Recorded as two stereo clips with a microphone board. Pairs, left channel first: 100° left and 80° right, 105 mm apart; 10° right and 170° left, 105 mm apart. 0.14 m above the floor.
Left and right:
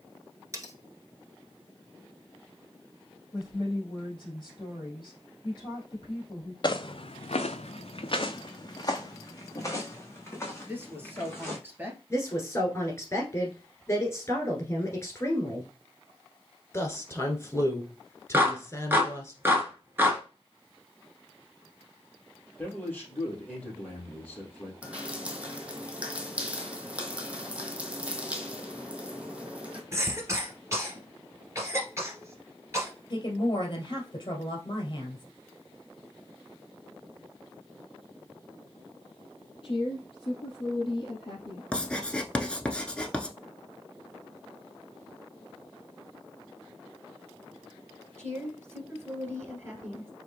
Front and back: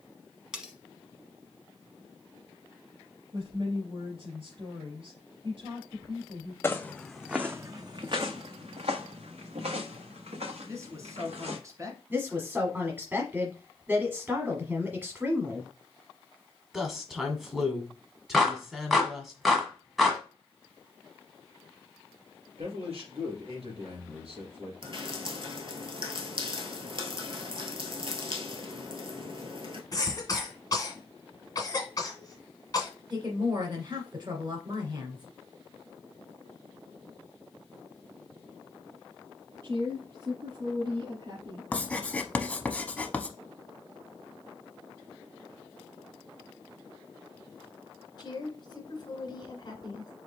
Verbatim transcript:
With many words and stories, he taught the people who... This was so unexpected. This was so unexpected that it startled him extremely. Thus time flew till the sand-dust. Devilish good, ain't it, Landry, said Flick. Taken more than half the trouble off my hands. Sheer superfluity of happiness. Sheer superfluity of happiness.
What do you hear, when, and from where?
0.5 s cutlery clinking: 110° right, 0.9 m
3.3 s a woman speaking: 145° left, 3 m
6.6 s footsteps: 55° left, 0.8 m; by 11.6 s 170° left, 3 m
10.7 s a woman speaking: 145° right, 1.6 m
12.1 s a woman speaking: 120° left, 1.4 m
16.7 s a woman speaking: 85° left, 1.1 m
18.3 s a clap: 100° right, 1.3 m
22.6 s a man speaking: 175° left, 2.5 m
24.8 s dripping: 155° right, 1.0 m
29.9 s a cough: 35° right, 2.0 m
33.1 s a woman speaking: 135° left, 2.0 m
39.6 s a woman speaking: 125° left, 2.5 m
41.7 s writing: 40° left, 0.7 m
48.2 s a woman speaking: 25° right, 1.9 m